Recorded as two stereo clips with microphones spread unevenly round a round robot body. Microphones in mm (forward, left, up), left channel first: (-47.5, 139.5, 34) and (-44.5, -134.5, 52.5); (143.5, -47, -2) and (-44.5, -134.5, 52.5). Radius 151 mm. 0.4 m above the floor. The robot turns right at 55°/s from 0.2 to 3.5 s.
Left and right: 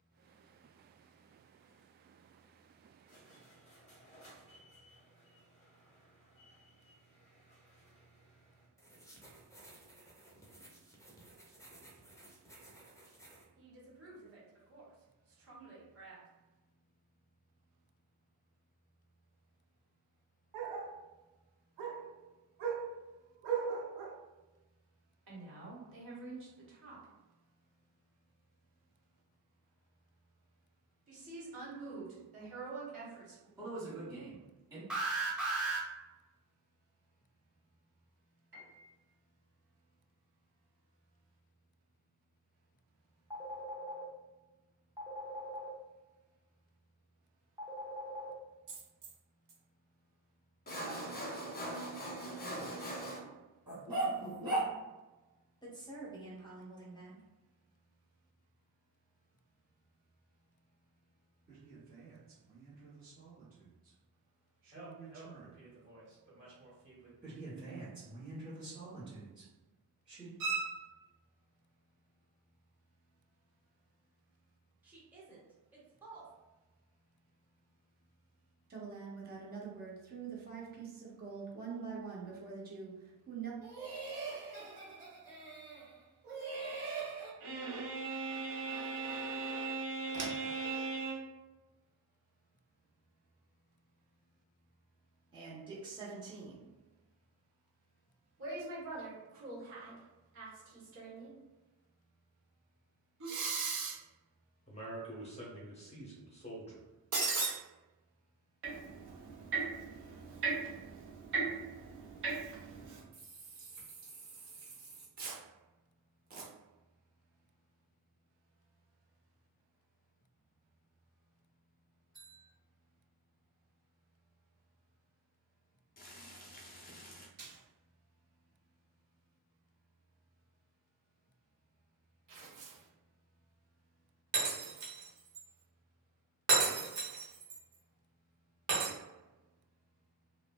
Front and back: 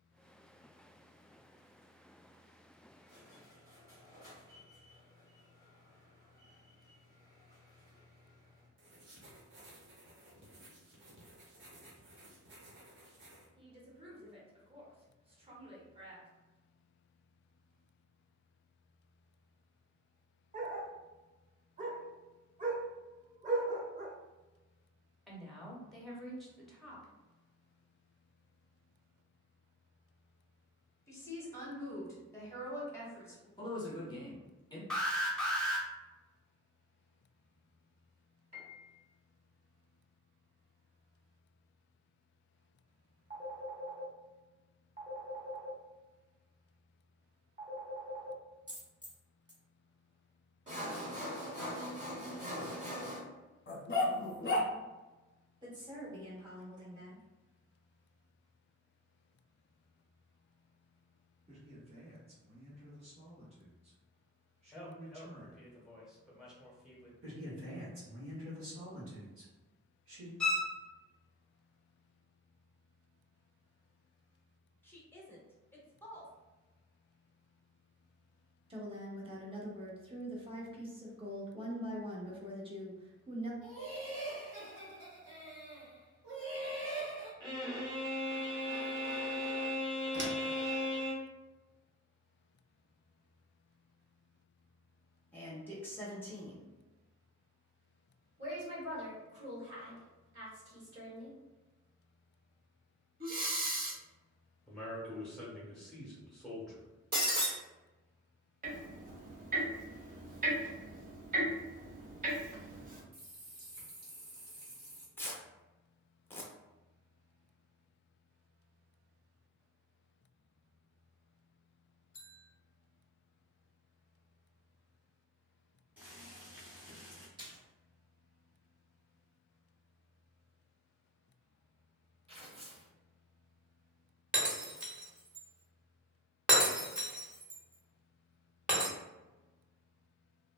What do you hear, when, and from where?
3.1 s a squeak: 95° left, 0.9 m; by 8.7 s 120° left, 0.9 m
8.8 s writing: 165° left, 0.6 m
13.6 s a woman speaking: 85° right, 1.2 m
20.5 s a dog barking: 95° right, 0.6 m
25.3 s a woman speaking: 55° right, 1.2 m
31.1 s a woman speaking: 30° right, 1.4 m
33.6 s a man speaking: 15° right, 1.2 m
34.9 s an alarm: 5° left, 0.5 m
38.5 s a piano: 95° right, 1.9 m
43.3 s a phone ringing: 155° right, 0.8 m
48.7 s a dropped coin: 85° right, 1.2 m
50.7 s sawing: 140° left, 0.6 m
53.7 s a dog barking: 15° right, 0.9 m
55.6 s a woman speaking: 125° left, 0.8 m
61.5 s a man speaking: 95° right, 1.1 m
64.7 s a man speaking: 55° right, 1.3 m
67.2 s a man speaking: 160° right, 1.9 m
70.4 s a violin: 50° right, 0.7 m
74.8 s a woman speaking: 5° right, 0.8 m
78.7 s a woman speaking: 85° right, 0.8 m
83.6 s laughter: 150° right, 1.4 m
87.4 s a violin: 80° right, 1.0 m
90.1 s a door slam: 125° right, 0.7 m
95.3 s a man speaking: 25° right, 1.0 m
98.4 s a woman speaking: 120° right, 2.0 m
103.2 s breathing: 110° right, 1.0 m
104.7 s a man speaking: 75° left, 0.8 m
107.1 s breaking glass: 120° right, 1.9 m
108.6 s ticking: 105° right, 0.8 m
113.1 s a running tap: 105° right, 1.4 m
115.2 s tearing paper: 40° right, 0.7 m
122.1 s a bell: 15° right, 0.9 m
126.0 s boiling: 105° left, 0.5 m
127.4 s a splash: 80° right, 0.9 m
132.3 s tearing paper: 85° right, 0.8 m
134.3 s breaking glass: 60° right, 1.0 m